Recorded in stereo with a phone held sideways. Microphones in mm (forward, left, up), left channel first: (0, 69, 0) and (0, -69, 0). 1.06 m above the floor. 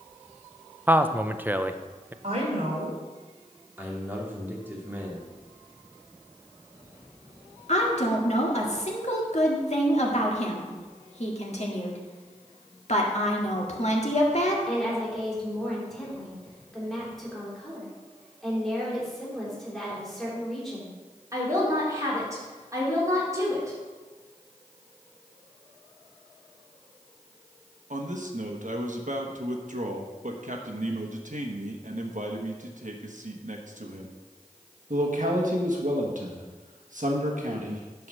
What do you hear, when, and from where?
0.9 s a man speaking: 15° right (ahead or behind), 0.5 m
2.2 s a woman speaking: 50° right (ahead or behind), 3 m
3.8 s a man speaking: 15° right (ahead or behind), 2.5 m
7.7 s a woman speaking: 50° left (ahead or behind), 1.8 m
14.7 s a woman speaking: centre (ahead or behind), 3.5 m
21.3 s a woman speaking: 25° right (ahead or behind), 3.5 m
27.9 s a man speaking: 65° right (ahead or behind), 1.1 m
34.9 s a man speaking: 65° right (ahead or behind), 1.5 m